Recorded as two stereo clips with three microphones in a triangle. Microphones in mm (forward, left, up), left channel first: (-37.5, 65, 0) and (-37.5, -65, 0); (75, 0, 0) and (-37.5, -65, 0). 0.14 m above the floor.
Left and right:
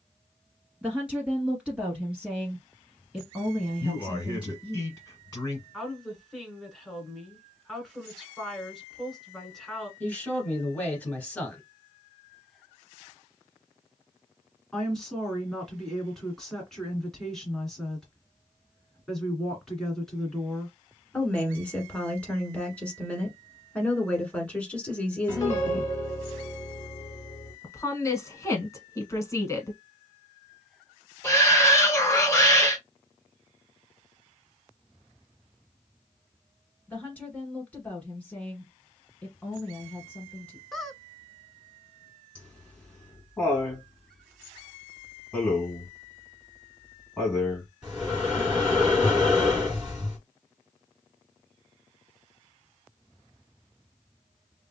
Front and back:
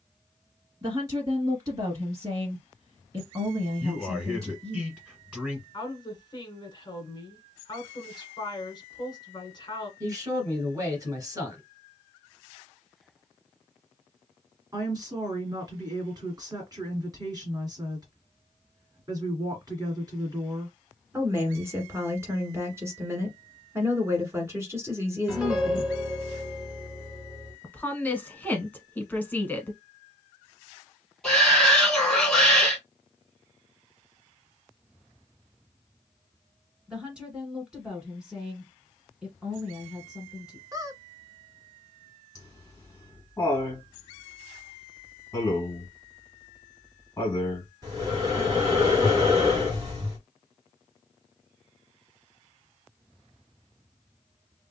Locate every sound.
0.8 s a woman speaking: 160° right, 1.2 m
3.8 s a man speaking: 135° left, 1.8 m
5.7 s a woman speaking: 5° left, 1.3 m
10.0 s a man speaking: 160° left, 1.6 m
14.7 s a woman speaking: 175° left, 2.0 m
21.1 s a woman speaking: 160° left, 1.5 m
25.3 s a piano: 135° left, 1.2 m
27.6 s a woman speaking: 85° left, 1.0 m
31.2 s a shout: 110° left, 1.6 m
36.9 s a woman speaking: 140° left, 1.2 m
40.7 s a squeak: 175° left, 0.5 m
42.4 s laughter: 25° left, 1.7 m
47.8 s breathing: 165° right, 1.9 m